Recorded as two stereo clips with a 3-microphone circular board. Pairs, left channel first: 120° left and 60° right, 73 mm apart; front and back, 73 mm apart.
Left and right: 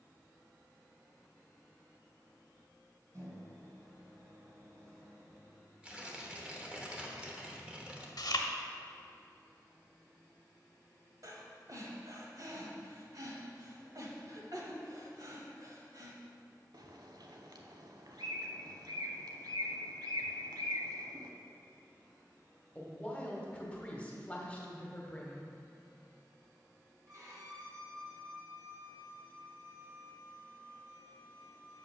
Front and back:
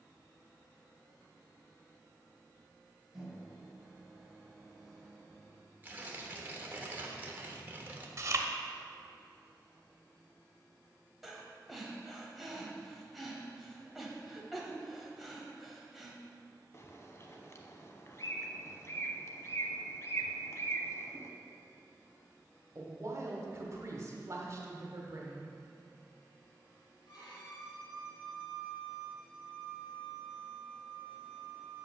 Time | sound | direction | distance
3.1 | a microwave | 95° right | 2.5 m
5.8 | tearing paper | 130° right | 1.0 m
8.2 | chewing | 135° left | 0.7 m
11.2 | breathing | 90° right | 1.3 m
16.7 | a bird | 50° right | 0.8 m
22.8 | a woman speaking | 175° right | 1.4 m
27.1 | a violin | 15° right | 2.5 m